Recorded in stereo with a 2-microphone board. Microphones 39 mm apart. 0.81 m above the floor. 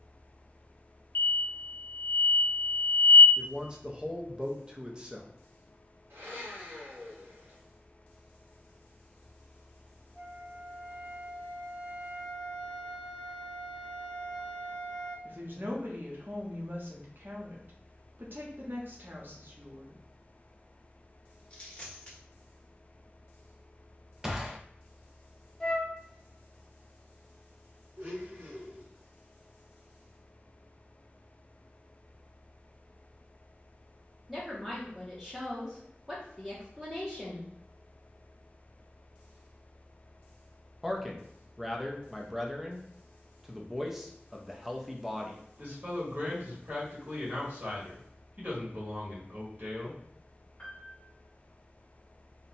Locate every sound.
1.1 s an explosion: 55° left (ahead or behind), 0.5 m
3.4 s a man speaking: 20° right (ahead or behind), 0.5 m
6.1 s a blender: 70° right (ahead or behind), 1.8 m
10.1 s a flute: 45° right (ahead or behind), 1.9 m
15.2 s a woman speaking: 55° right (ahead or behind), 0.8 m
21.5 s a dropped coin: 30° left (ahead or behind), 1.1 m
24.2 s a gunshot: 10° right (ahead or behind), 0.5 m
25.6 s a flute: 20° left (ahead or behind), 0.5 m
28.0 s a blender: 60° right (ahead or behind), 1.8 m
34.3 s a woman speaking: 5° right (ahead or behind), 0.7 m
40.8 s a man speaking: 5° right (ahead or behind), 0.5 m
45.6 s a man speaking: 50° right (ahead or behind), 1.5 m
50.6 s a piano: 35° left (ahead or behind), 1.3 m